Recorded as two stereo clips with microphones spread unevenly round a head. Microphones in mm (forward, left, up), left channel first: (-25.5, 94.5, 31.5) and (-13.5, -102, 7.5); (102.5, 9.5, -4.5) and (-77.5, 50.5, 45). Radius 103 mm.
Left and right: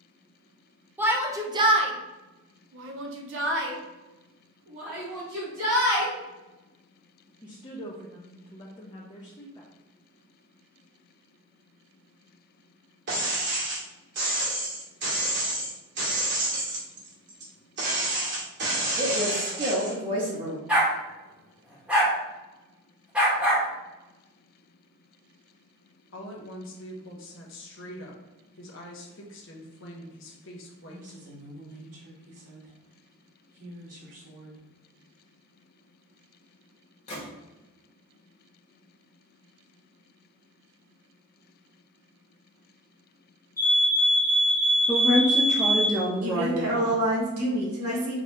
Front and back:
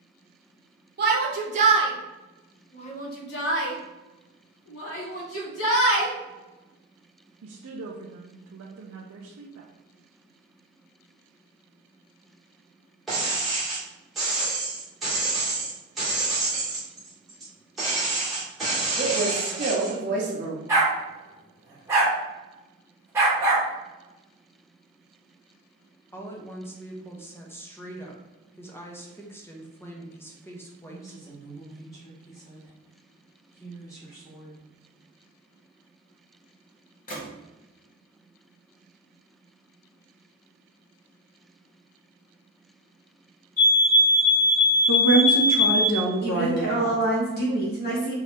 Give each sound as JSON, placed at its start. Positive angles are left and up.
{"t": 1.0, "sound": "a shout", "azimuth_deg": -170, "distance_m": 1.1}
{"t": 7.4, "sound": "a woman speaking", "azimuth_deg": 160, "distance_m": 0.7}
{"t": 13.1, "sound": "breaking glass", "azimuth_deg": -115, "distance_m": 1.9}
{"t": 19.0, "sound": "a woman speaking", "azimuth_deg": -140, "distance_m": 1.1}
{"t": 20.7, "sound": "a dog barking", "azimuth_deg": 180, "distance_m": 1.4}
{"t": 26.1, "sound": "a woman speaking", "azimuth_deg": 70, "distance_m": 1.0}
{"t": 30.8, "sound": "a woman speaking", "azimuth_deg": -90, "distance_m": 2.0}
{"t": 37.1, "sound": "a gunshot", "azimuth_deg": 35, "distance_m": 1.4}
{"t": 43.6, "sound": "a fire alarm", "azimuth_deg": 15, "distance_m": 1.9}
{"t": 44.9, "sound": "a woman speaking", "azimuth_deg": 5, "distance_m": 0.7}
{"t": 46.2, "sound": "a woman speaking", "azimuth_deg": -65, "distance_m": 1.5}